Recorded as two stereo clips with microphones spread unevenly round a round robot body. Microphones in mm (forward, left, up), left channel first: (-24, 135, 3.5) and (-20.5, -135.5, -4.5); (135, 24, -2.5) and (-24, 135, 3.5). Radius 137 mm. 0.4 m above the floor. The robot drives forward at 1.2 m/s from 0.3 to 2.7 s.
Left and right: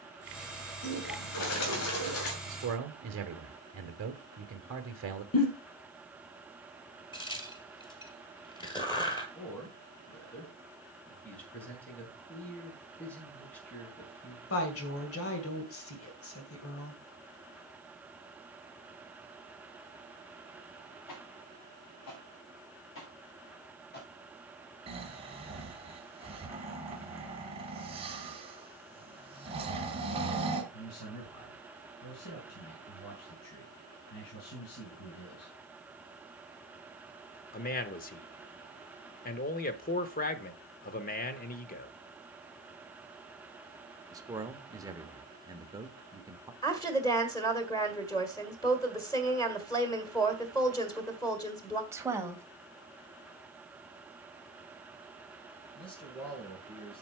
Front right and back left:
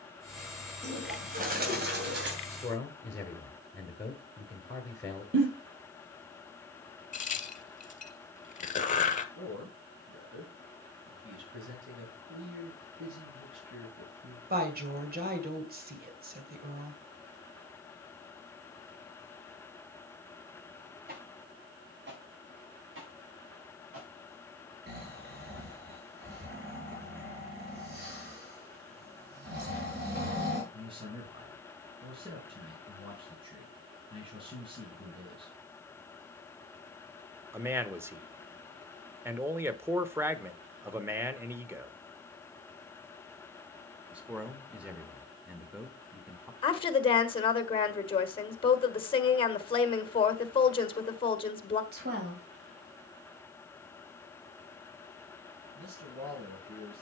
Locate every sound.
0.8 s a bird: 90° left, 2.5 m; by 2.4 s 125° left, 3.5 m
2.5 s a man speaking: 90° right, 1.1 m; by 5.2 s 110° right, 1.1 m
5.3 s a giggle: 130° left, 3.5 m
7.1 s a crack: 15° left, 1.4 m
9.3 s a man speaking: 175° left, 4.5 m
14.5 s a woman speaking: 115° left, 2.5 m
21.1 s footsteps: 105° left, 3 m; by 24.1 s 145° left, 4 m
24.9 s snoring: 160° right, 2.5 m
30.7 s a man speaking: 80° left, 4 m
37.5 s a man speaking: 75° left, 0.8 m
44.1 s a man speaking: 140° right, 0.9 m
46.6 s a woman speaking: 15° left, 1.6 m
51.9 s a woman speaking: 170° right, 1.9 m
55.8 s a man speaking: 160° left, 5.5 m